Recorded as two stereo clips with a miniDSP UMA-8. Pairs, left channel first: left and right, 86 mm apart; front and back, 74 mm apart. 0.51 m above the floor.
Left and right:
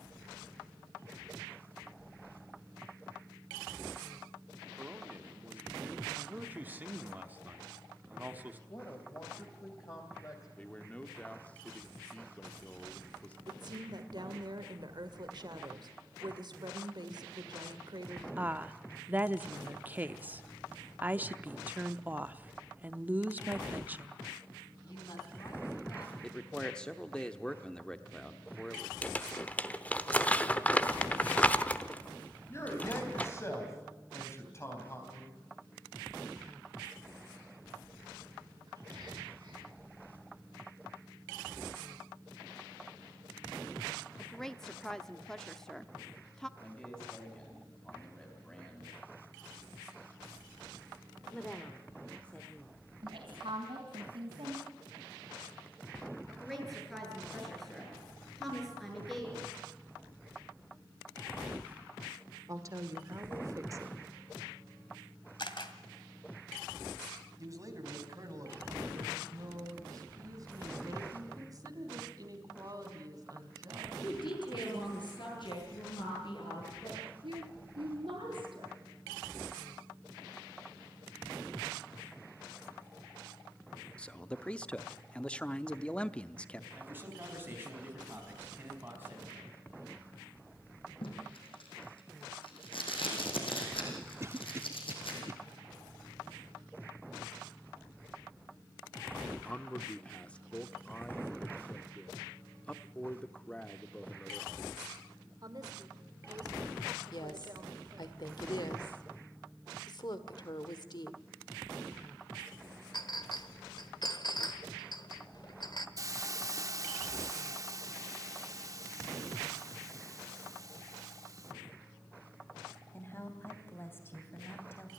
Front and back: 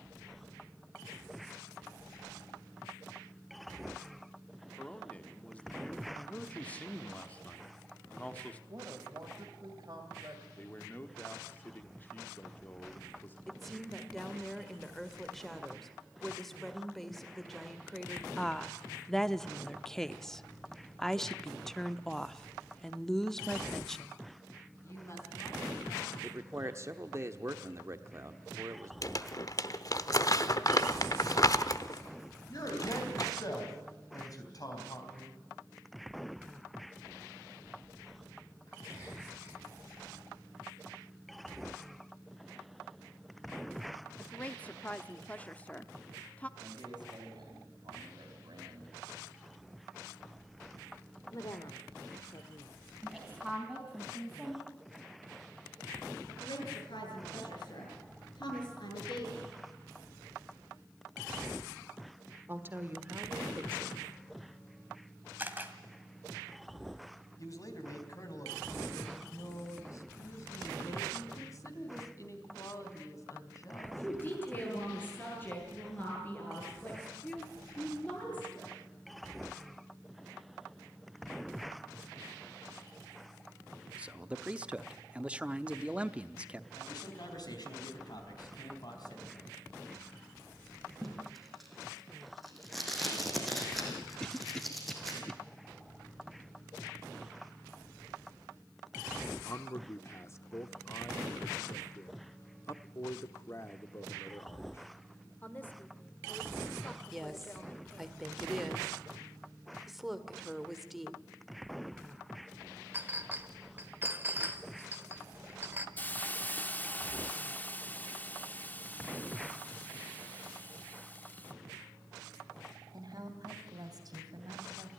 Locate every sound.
4.8 s a man speaking: 50° right, 1.4 m
6.2 s a man speaking: 45° right, 1.2 m
8.7 s a woman speaking: 140° left, 2.5 m
10.6 s a man speaking: 30° left, 1.1 m
13.5 s a woman speaking: 85° right, 2 m
18.4 s a woman speaking: 75° right, 0.7 m
24.8 s a woman speaking: 50° left, 5 m
26.2 s a man speaking: 165° left, 1.0 m
29.0 s crumpling: 20° left, 0.9 m
32.5 s a man speaking: 35° left, 3.5 m
38.7 s whispering: 40° right, 5.5 m
44.2 s a woman speaking: 20° left, 0.8 m
46.6 s a man speaking: 165° left, 3.5 m
51.3 s a woman speaking: 15° left, 1.2 m
53.0 s a woman speaking: 90° right, 3.5 m
56.3 s a woman speaking: straight ahead, 7.5 m
62.5 s a woman speaking: 125° right, 1.4 m
65.4 s a camera shutter: 115° left, 1.8 m
67.4 s a man speaking: 40° right, 3 m
69.3 s a woman speaking: 45° right, 3 m
73.8 s a woman speaking: 65° left, 9.5 m
77.2 s a woman speaking: 70° right, 8.5 m
84.0 s a man speaking: 140° left, 0.6 m
86.7 s a man speaking: 25° right, 4.5 m
91.0 s tape being pulled: 90° left, 4 m
94.2 s a cough: 75° right, 0.9 m
99.5 s a man speaking: 20° left, 0.8 m
105.4 s a woman speaking: 60° right, 1.9 m
107.1 s a woman speaking: 90° left, 1.5 m
112.9 s a clink: 120° left, 1.0 m
116.0 s a hiss: 60° right, 0.5 m
122.9 s a woman speaking: 150° left, 2.5 m